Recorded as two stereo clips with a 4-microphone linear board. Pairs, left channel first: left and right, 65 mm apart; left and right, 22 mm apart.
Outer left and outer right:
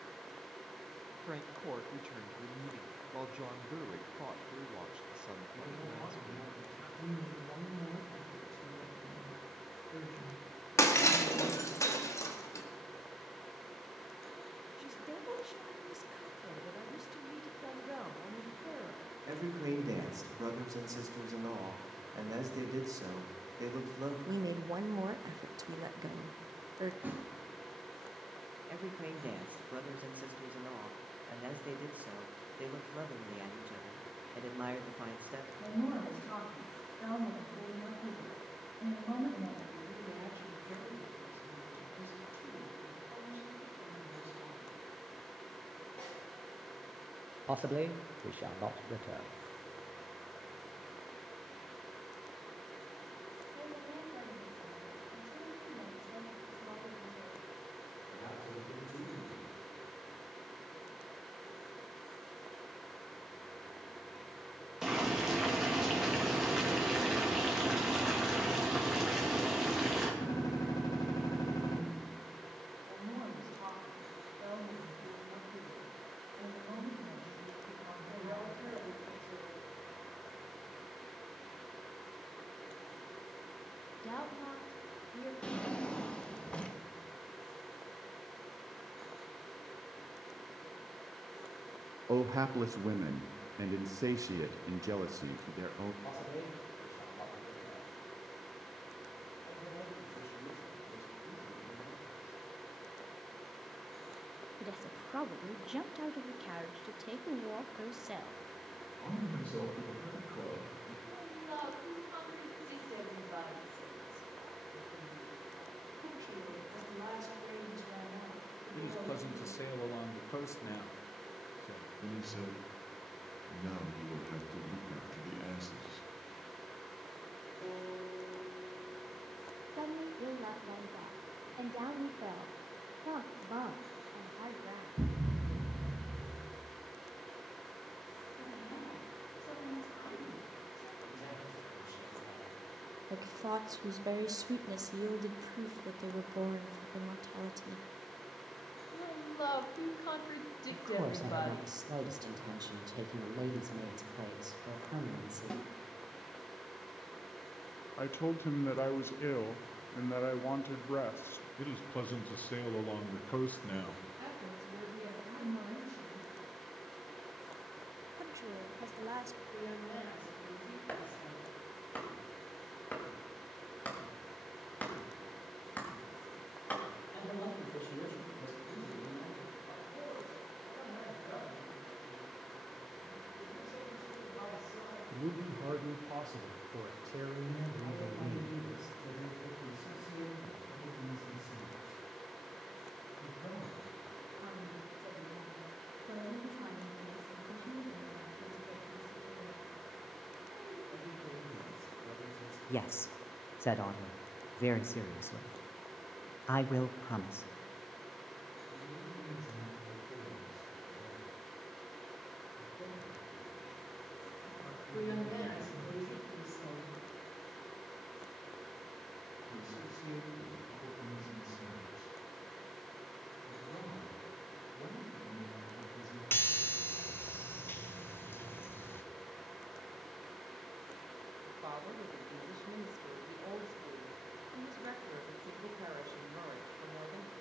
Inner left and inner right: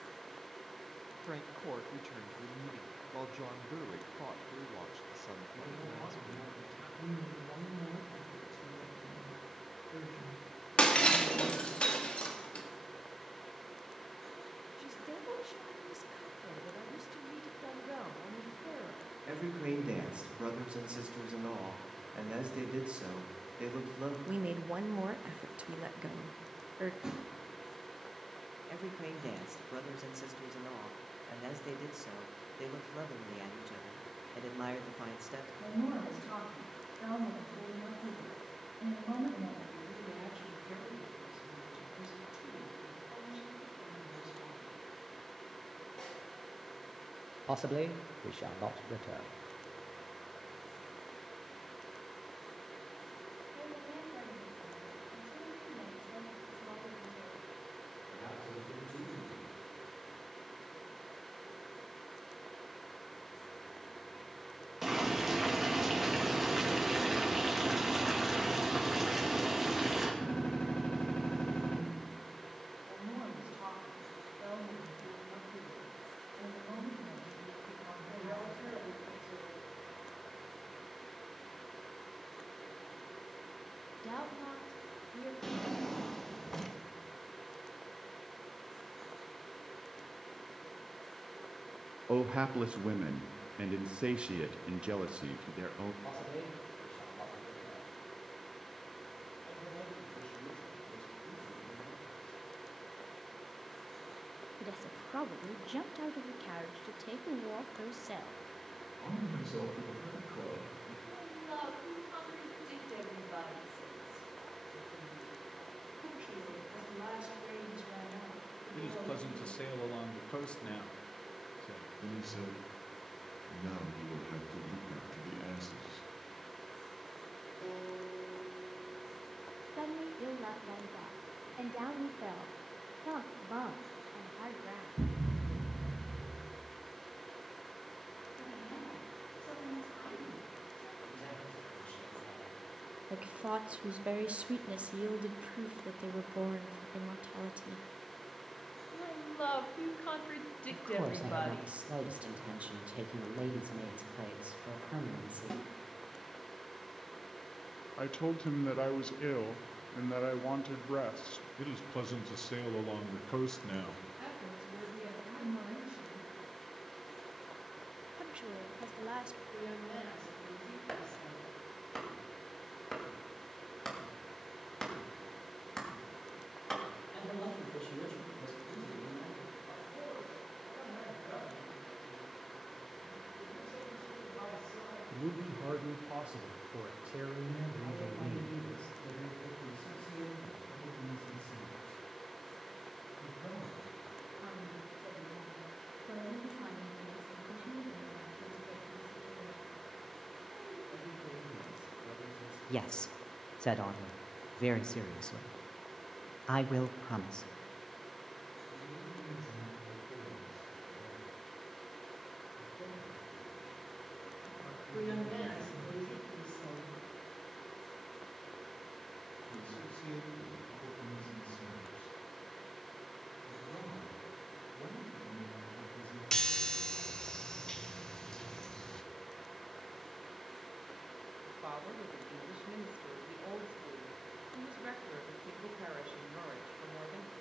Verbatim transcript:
Frank Cork returned to the meeting, while John Berwick thoughtfully watched the subcommittee minutes adjourn. We need one more effort to make them urgent. Just double check this couple that I used to meet at Dundown on the Pharaoh. Every crane danced, brothers and sisters and all, and as they did so, they looked lovely. We made one more effort to be let go. Urgent. Every crane danced, brothers and sisters and all, and as they did so, they looked lovingly at each other and admired the fine step. While Nora was talking, Thelma was holding up her book. In a moment more, we were actually very interested to visit two proposing to turn their song. Possibly, we shall not return. Doubt not, we are coming. O hapless women, and insatiate in jealousy for their own. Possibly, we shall not return. I provide you this room was previously rented. Odessa probably jumped out of the carriage to take a walk herself. Armed myself with a heavy club. My love, you contradict everybody, said the prince. Appeal at last rage ran out. It is pleasant to sail along the coast now, said he. Then he said, now you will have to look after the asses. Suddenly ill luck rang out, and down we fell, thump, bump, on the hard ground. What the hell? Someone was hiding. Somebody's evidence from the champagne. Like thoughts whose very sweetness yielded proof that they were born of immortality. My love, you contradict everybody. Of course, I had not the slightest intention of taking a lady's maid's place for a permanency. I told him that I was ill and that I wanted rest. It is pleasant to sail along the coast now. Efforts worthy of admiration. Punctual as the last. The young man, I suppose you have said. And the life of Fish Richard was pleasing imagined. Of course, what I have done, it makes others live by sight. It would be hardly possible for a tarrying legal being that we put the associating of these concealed. Good God. Come, said the captain, playing his hiding place and pushing his way back to his bedroom situation. Every crane dance, brothers and sisters. Yes, said Otto, very seriously. I will promise. The only reason I hold this today is both of you. For a young man, I suppose you can say. To associate with Applebee's and Sinners. Good God, when did you make Applebee's and The father was an English minister of the old school, who was rector of a single parish in Norwich for more than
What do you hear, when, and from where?
1.3 s a woman speaking: 15° right (ahead or behind), 0.6 m
5.5 s a man speaking: 5° left (ahead or behind), 2.5 m
7.0 s a woman speaking: centre (ahead or behind), 1.5 m
10.8 s breaking glass: 50° left (ahead or behind), 1.5 m
14.8 s a woman speaking: 5° right (ahead or behind), 1.4 m
19.3 s a man speaking: 60° right (ahead or behind), 2 m
24.3 s a woman speaking: 70° right (ahead or behind), 0.6 m
27.0 s a thud: 25° right (ahead or behind), 1.5 m
28.7 s a man speaking: 25° right (ahead or behind), 1.0 m
35.6 s a woman speaking: 10° left (ahead or behind), 2.5 m
39.7 s a woman speaking: 35° right (ahead or behind), 3.5 m
46.0 s a snare drum: 20° left (ahead or behind), 7 m
47.5 s a man speaking: 25° right (ahead or behind), 0.6 m
53.5 s a woman speaking: 85° right, 6 m
58.1 s a man speaking: 85° left, 3.5 m
64.8 s boiling: 10° right (ahead or behind), 2.5 m
70.2 s a gunshot: 80° left, 3.5 m
72.9 s a woman speaking: 85° right, 3 m
78.1 s a woman speaking: 45° right (ahead or behind), 3.5 m
84.0 s a woman speaking: 20° left (ahead or behind), 1.0 m
85.4 s a drawer: 15° left (ahead or behind), 1.0 m
92.1 s a man speaking: 55° right (ahead or behind), 0.5 m
96.0 s a man speaking: 65° left (ahead or behind), 2.5 m
99.5 s a man speaking: 40° left (ahead or behind), 3.5 m
104.6 s a woman speaking: 5° right (ahead or behind), 0.7 m
109.0 s a man speaking: 20° left (ahead or behind), 2.5 m
111.0 s a woman speaking: 35° right (ahead or behind), 3.5 m
116.0 s a woman speaking: 65° right (ahead or behind), 3.5 m
118.7 s a man speaking: 45° left (ahead or behind), 1.0 m
122.0 s a man speaking: centre (ahead or behind), 1.5 m
127.6 s a guitar: centre (ahead or behind), 3 m
129.8 s a woman speaking: 80° right, 0.8 m
135.0 s a thud: 40° right (ahead or behind), 1.9 m
138.4 s a woman speaking: 75° left (ahead or behind), 4 m
141.0 s a man speaking: 75° left (ahead or behind), 5.5 m
143.1 s a woman speaking: 70° right (ahead or behind), 0.8 m
148.9 s a woman speaking: 75° left (ahead or behind), 1.2 m
150.7 s a woman speaking: 85° right, 1.3 m
155.5 s a snare drum: 10° left (ahead or behind), 1.5 m
158.0 s a man speaking: 35° left (ahead or behind), 0.6 m
161.6 s a man speaking: 25° left (ahead or behind), 0.9 m
164.2 s a woman speaking: 65° right (ahead or behind), 2.5 m
168.2 s a woman speaking: 50° right (ahead or behind), 0.6 m
169.5 s a woman speaking: 30° left (ahead or behind), 3.5 m
170.9 s chopping: 25° left (ahead or behind), 3 m
177.1 s a man speaking: 30° left (ahead or behind), 7.5 m
179.7 s a man speaking: 65° left (ahead or behind), 7.5 m
185.1 s a man speaking: 65° right (ahead or behind), 1.1 m
187.5 s a man speaking: 55° left (ahead or behind), 2.5 m
189.6 s a man speaking: 75° left (ahead or behind), 7.5 m
194.3 s a woman speaking: 70° right (ahead or behind), 3 m
200.9 s a man speaking: 50° right (ahead or behind), 4.5 m
202.7 s a man speaking: 35° left (ahead or behind), 0.6 m
208.7 s a man speaking: 15° left (ahead or behind), 5 m
214.9 s a woman speaking: 45° left (ahead or behind), 7.5 m
219.5 s a man speaking: 80° left, 5.5 m
226.3 s a chime: 35° left (ahead or behind), 0.8 m
231.4 s a woman speaking: 65° right (ahead or behind), 1.3 m